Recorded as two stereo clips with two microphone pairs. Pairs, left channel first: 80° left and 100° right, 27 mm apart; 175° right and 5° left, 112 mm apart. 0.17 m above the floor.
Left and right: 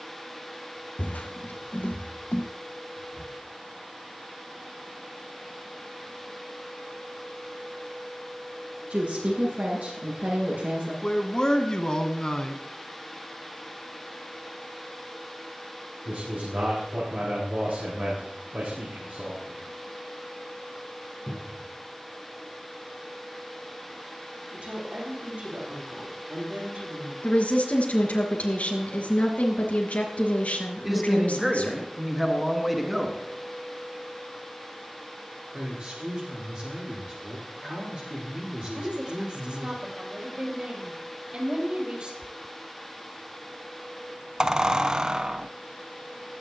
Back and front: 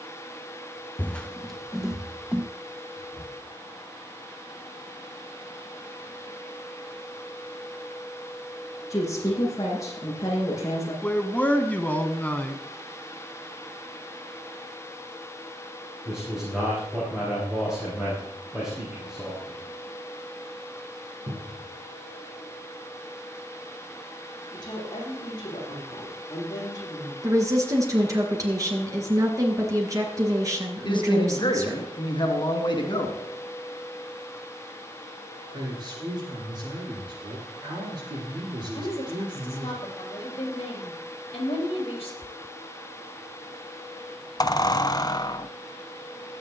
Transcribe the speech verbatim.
Jude, speaking French and Cutting would translate. Where were you all night? This was not what Madame Voss had meant by speaking softly. Tell everything to the uncle, and then to the... The resistance to interpretation is nothing but the objectivation of the dream sensor. And you have a long way to go. But excuse my resilience, but how much could you resist? What is it takes to stop it by what they name? And when he reached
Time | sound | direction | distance
1.0 | footsteps | 105° left | 0.9 m
3.0 | whispering | 35° right | 3 m
8.9 | a woman speaking | 120° right | 8 m
11.0 | a man speaking | 120° left | 1.3 m
16.1 | a man speaking | 85° right | 7.5 m
21.3 | a cupboard door | 25° left | 5 m
24.5 | a woman speaking | 130° right | 8 m
27.2 | a woman speaking | 60° left | 3.5 m
30.8 | a man speaking | straight behind | 2 m
35.5 | a man speaking | 45° right | 6.5 m
38.8 | a woman speaking | 145° right | 5 m
42.2 | a squeak | 140° right | 0.6 m